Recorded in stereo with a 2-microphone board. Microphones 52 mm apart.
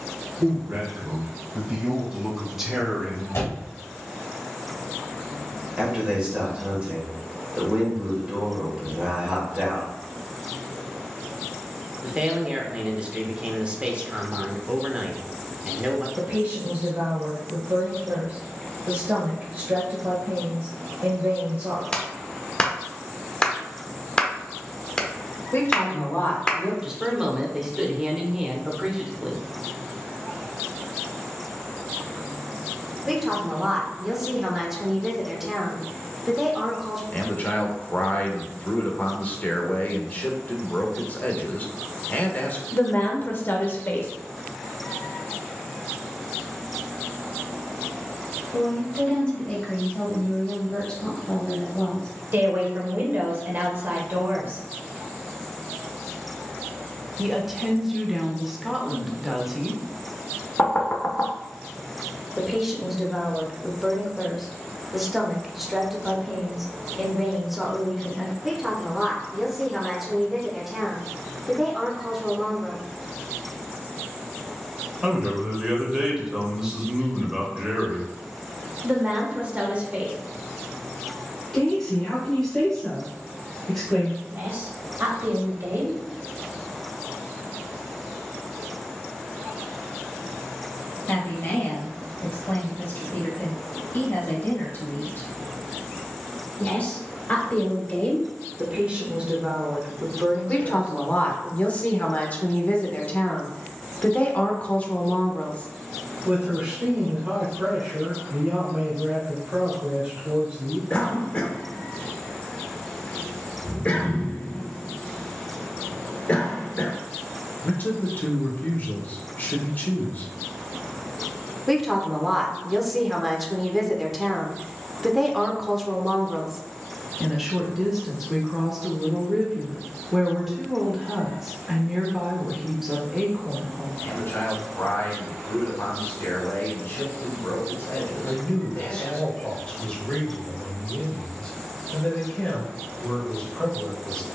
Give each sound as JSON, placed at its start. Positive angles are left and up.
{"t": 0.4, "sound": "a man speaking", "side_deg": -50, "distance_m": 1.4}
{"t": 3.3, "sound": "a door slam", "side_deg": 60, "distance_m": 2.0}
{"t": 5.8, "sound": "a man speaking", "side_deg": -25, "distance_m": 2.0}
{"t": 12.0, "sound": "a man speaking", "side_deg": -25, "distance_m": 0.8}
{"t": 16.2, "sound": "a woman speaking", "side_deg": -45, "distance_m": 1.5}
{"t": 21.9, "sound": "a clap", "side_deg": 20, "distance_m": 0.8}
{"t": 25.5, "sound": "a woman speaking", "side_deg": 50, "distance_m": 1.6}
{"t": 26.8, "sound": "a man speaking", "side_deg": -15, "distance_m": 1.0}
{"t": 33.1, "sound": "a woman speaking", "side_deg": -5, "distance_m": 1.0}
{"t": 37.1, "sound": "a man speaking", "side_deg": 35, "distance_m": 0.8}
{"t": 42.7, "sound": "a woman speaking", "side_deg": 45, "distance_m": 1.0}
{"t": 48.5, "sound": "a woman speaking", "side_deg": 15, "distance_m": 2.5}
{"t": 52.3, "sound": "a woman speaking", "side_deg": -45, "distance_m": 1.3}
{"t": 57.2, "sound": "a woman speaking", "side_deg": -5, "distance_m": 0.9}
{"t": 60.6, "sound": "knocking", "side_deg": 30, "distance_m": 0.5}
{"t": 62.4, "sound": "a woman speaking", "side_deg": 0, "distance_m": 1.0}
{"t": 68.4, "sound": "a woman speaking", "side_deg": -5, "distance_m": 0.8}
{"t": 75.0, "sound": "a man speaking", "side_deg": -15, "distance_m": 1.6}
{"t": 78.8, "sound": "a woman speaking", "side_deg": -30, "distance_m": 1.4}
{"t": 81.5, "sound": "a woman speaking", "side_deg": 10, "distance_m": 1.6}
{"t": 84.3, "sound": "a woman speaking", "side_deg": -60, "distance_m": 2.0}
{"t": 91.1, "sound": "a woman speaking", "side_deg": 40, "distance_m": 1.9}
{"t": 96.6, "sound": "a woman speaking", "side_deg": 35, "distance_m": 1.3}
{"t": 98.6, "sound": "a woman speaking", "side_deg": -25, "distance_m": 1.2}
{"t": 100.5, "sound": "a woman speaking", "side_deg": 30, "distance_m": 0.9}
{"t": 106.2, "sound": "a man speaking", "side_deg": -30, "distance_m": 1.1}
{"t": 110.9, "sound": "a cough", "side_deg": 30, "distance_m": 0.8}
{"t": 117.6, "sound": "a man speaking", "side_deg": 40, "distance_m": 1.1}
{"t": 121.7, "sound": "a woman speaking", "side_deg": -5, "distance_m": 0.8}
{"t": 127.2, "sound": "a woman speaking", "side_deg": -5, "distance_m": 0.9}
{"t": 134.0, "sound": "a man speaking", "side_deg": 60, "distance_m": 2.5}
{"t": 138.2, "sound": "a man speaking", "side_deg": 20, "distance_m": 1.8}